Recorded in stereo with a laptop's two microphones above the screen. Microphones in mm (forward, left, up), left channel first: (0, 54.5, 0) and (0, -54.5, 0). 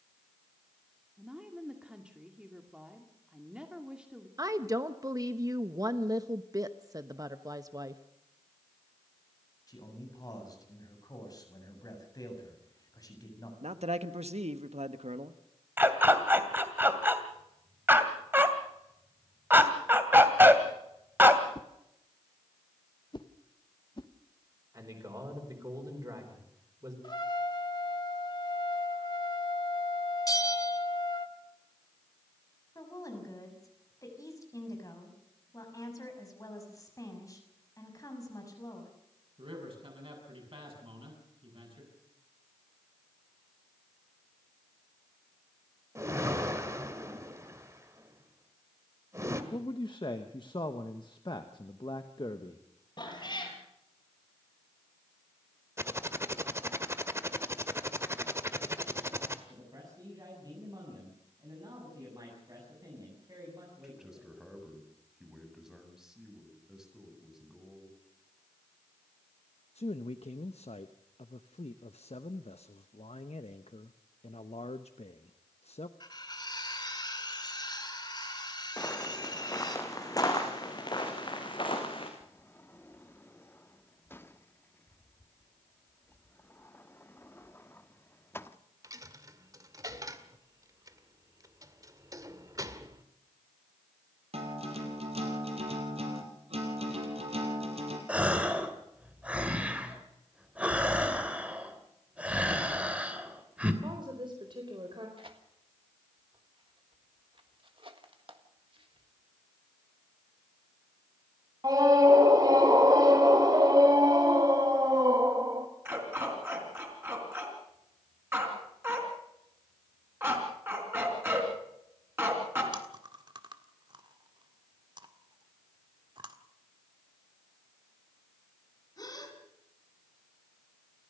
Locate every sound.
1.2 s a woman speaking: 10° right (ahead or behind), 2.5 m
4.4 s a woman speaking: 35° right (ahead or behind), 1.0 m
9.7 s a man speaking: 35° left (ahead or behind), 7.5 m
13.6 s a man speaking: 80° right, 1.2 m
15.8 s a dog barking: 20° right (ahead or behind), 2.5 m
21.6 s a whoosh: 45° left (ahead or behind), 1.1 m
24.7 s a man speaking: 35° right (ahead or behind), 4.5 m
27.0 s a trumpet: 40° left (ahead or behind), 1.1 m
30.3 s a bell: 35° left (ahead or behind), 2 m
32.8 s a woman speaking: 30° left (ahead or behind), 6 m
39.4 s a man speaking: 55° right (ahead or behind), 7 m
46.0 s a whoosh: 25° right (ahead or behind), 1.6 m
49.5 s a man speaking: 45° left (ahead or behind), 1.4 m
53.0 s a cat meowing: 45° left (ahead or behind), 3 m
55.8 s typing on a keyboard: 25° right (ahead or behind), 1.8 m
59.5 s a man speaking: 35° right (ahead or behind), 8 m
63.8 s a man speaking: 5° right (ahead or behind), 7 m
69.8 s a man speaking: 75° left (ahead or behind), 0.8 m
76.0 s cutlery clinking: 40° left (ahead or behind), 3.5 m
78.8 s footsteps: 20° left (ahead or behind), 5 m; by 82.1 s 55° left (ahead or behind), 5 m
82.2 s a sliding door: 20° left (ahead or behind), 1.2 m
88.8 s a dropped coin: 30° right (ahead or behind), 1.8 m
94.3 s a guitar: 65° right (ahead or behind), 4.5 m
98.1 s a gasp: 10° right (ahead or behind), 3 m
103.8 s a woman speaking: 45° right (ahead or behind), 4 m
105.2 s tearing paper: 55° right (ahead or behind), 1.6 m
111.6 s a scream: 35° right (ahead or behind), 2 m
115.8 s a dog barking: 20° right (ahead or behind), 4 m
122.7 s chewing: 45° right (ahead or behind), 1.7 m
129.0 s a gasp: 35° left (ahead or behind), 3.5 m